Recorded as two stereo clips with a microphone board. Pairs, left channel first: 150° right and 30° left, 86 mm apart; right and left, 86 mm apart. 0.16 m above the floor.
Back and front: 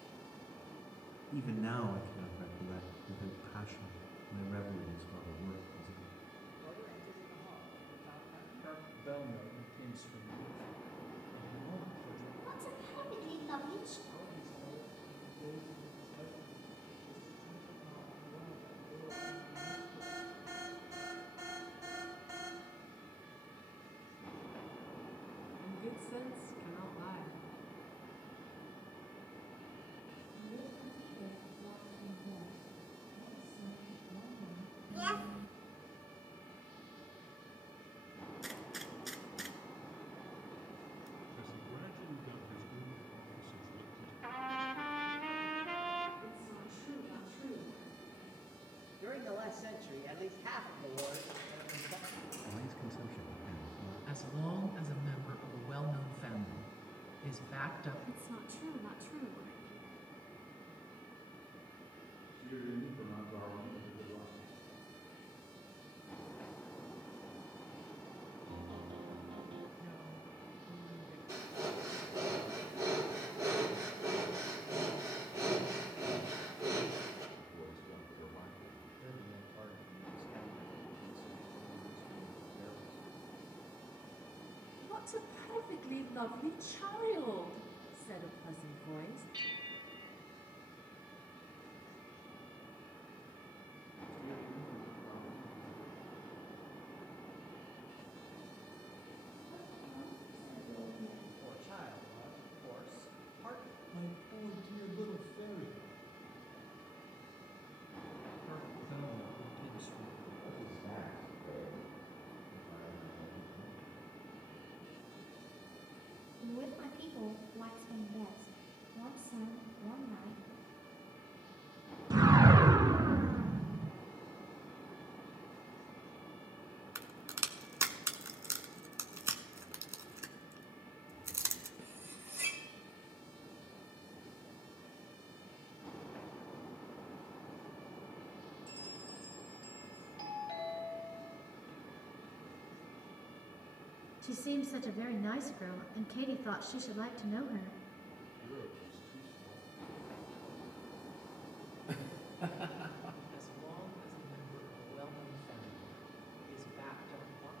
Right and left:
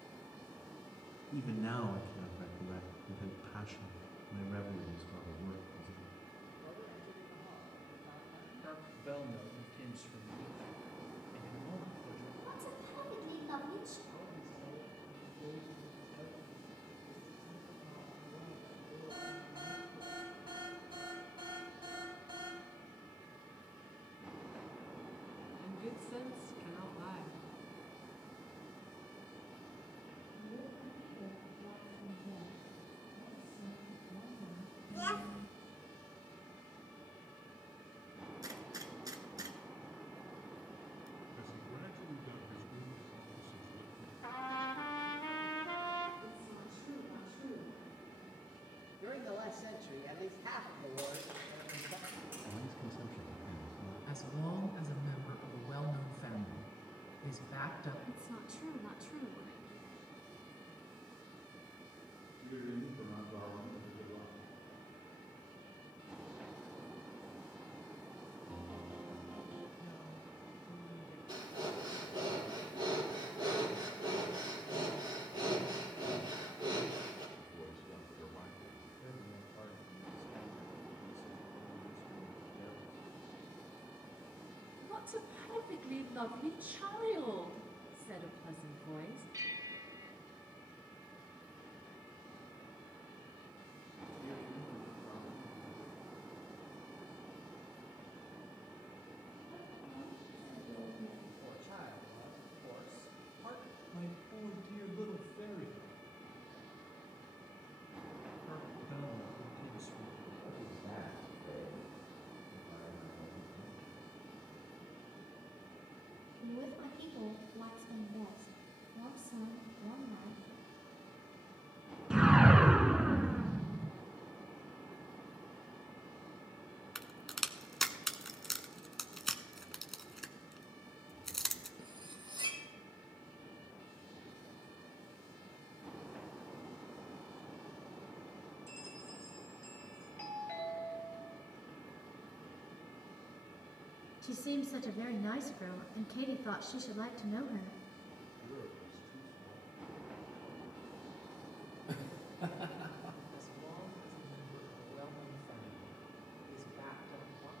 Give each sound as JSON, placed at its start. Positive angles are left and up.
{"t": 1.3, "sound": "a man speaking", "azimuth_deg": -110, "distance_m": 2.0}
{"t": 6.5, "sound": "a man speaking", "azimuth_deg": 85, "distance_m": 7.5}
{"t": 8.6, "sound": "a man speaking", "azimuth_deg": 175, "distance_m": 3.5}
{"t": 12.4, "sound": "a woman speaking", "azimuth_deg": 135, "distance_m": 6.0}
{"t": 14.1, "sound": "a woman speaking", "azimuth_deg": 125, "distance_m": 4.0}
{"t": 19.1, "sound": "an alarm", "azimuth_deg": 80, "distance_m": 7.5}
{"t": 25.6, "sound": "a woman speaking", "azimuth_deg": 165, "distance_m": 1.7}
{"t": 30.3, "sound": "a woman speaking", "azimuth_deg": 155, "distance_m": 5.5}
{"t": 34.9, "sound": "a child speaking", "azimuth_deg": -35, "distance_m": 1.0}
{"t": 38.4, "sound": "a gunshot", "azimuth_deg": 120, "distance_m": 1.1}
{"t": 41.4, "sound": "a man speaking", "azimuth_deg": 45, "distance_m": 2.0}
{"t": 44.2, "sound": "a trumpet", "azimuth_deg": -55, "distance_m": 1.9}
{"t": 46.2, "sound": "a woman speaking", "azimuth_deg": 115, "distance_m": 7.5}
{"t": 49.0, "sound": "a man speaking", "azimuth_deg": 65, "distance_m": 3.5}
{"t": 51.0, "sound": "crushing", "azimuth_deg": 155, "distance_m": 7.0}
{"t": 52.5, "sound": "a man speaking", "azimuth_deg": -65, "distance_m": 2.5}
{"t": 54.1, "sound": "a woman speaking", "azimuth_deg": -75, "distance_m": 2.5}
{"t": 58.1, "sound": "a woman speaking", "azimuth_deg": 30, "distance_m": 1.3}
{"t": 62.3, "sound": "a man speaking", "azimuth_deg": 145, "distance_m": 7.5}
{"t": 68.5, "sound": "a piano", "azimuth_deg": 20, "distance_m": 0.7}
{"t": 69.8, "sound": "a woman speaking", "azimuth_deg": -40, "distance_m": 2.5}
{"t": 71.3, "sound": "breathing", "azimuth_deg": 80, "distance_m": 5.0}
{"t": 77.4, "sound": "a man speaking", "azimuth_deg": -175, "distance_m": 4.5}
{"t": 79.0, "sound": "a man speaking", "azimuth_deg": -40, "distance_m": 2.5}
{"t": 84.8, "sound": "a woman speaking", "azimuth_deg": 155, "distance_m": 2.0}
{"t": 89.3, "sound": "a bell", "azimuth_deg": 45, "distance_m": 0.5}
{"t": 94.1, "sound": "a man speaking", "azimuth_deg": -135, "distance_m": 3.0}
{"t": 99.5, "sound": "a woman speaking", "azimuth_deg": 165, "distance_m": 6.5}
{"t": 101.3, "sound": "a man speaking", "azimuth_deg": 110, "distance_m": 4.0}
{"t": 103.9, "sound": "a man speaking", "azimuth_deg": -160, "distance_m": 4.0}
{"t": 108.5, "sound": "a man speaking", "azimuth_deg": -135, "distance_m": 3.5}
{"t": 110.2, "sound": "a man speaking", "azimuth_deg": 150, "distance_m": 5.5}
{"t": 116.4, "sound": "a woman speaking", "azimuth_deg": 100, "distance_m": 4.0}
{"t": 122.1, "sound": "a whoosh", "azimuth_deg": 15, "distance_m": 0.5}
{"t": 127.0, "sound": "a crack", "azimuth_deg": -5, "distance_m": 0.8}
{"t": 131.8, "sound": "cutlery clinking", "azimuth_deg": 90, "distance_m": 1.6}
{"t": 138.7, "sound": "a bell", "azimuth_deg": -150, "distance_m": 5.0}
{"t": 140.2, "sound": "a doorbell", "azimuth_deg": -150, "distance_m": 3.5}
{"t": 144.2, "sound": "a woman speaking", "azimuth_deg": -110, "distance_m": 1.6}
{"t": 148.4, "sound": "a man speaking", "azimuth_deg": 125, "distance_m": 8.0}
{"t": 151.9, "sound": "laughter", "azimuth_deg": 95, "distance_m": 4.0}
{"t": 153.3, "sound": "a woman speaking", "azimuth_deg": 130, "distance_m": 5.0}